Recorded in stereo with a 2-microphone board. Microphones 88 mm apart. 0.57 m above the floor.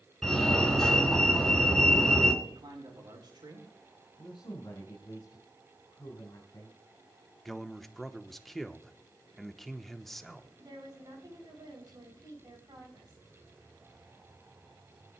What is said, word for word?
Climbed up a large tree. You'll soon let it get leads to proving our fate. Gelimer's brother was killed, and the king himself. There was nothing in the room to impede their progress.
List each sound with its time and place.
0.2 s a fire alarm: 5° left (ahead or behind), 2.5 m
2.4 s a man speaking: 70° right (ahead or behind), 3.5 m
4.2 s a man speaking: 65° left (ahead or behind), 4.5 m
7.5 s a man speaking: centre (ahead or behind), 0.9 m
10.6 s a woman speaking: 50° right (ahead or behind), 5.5 m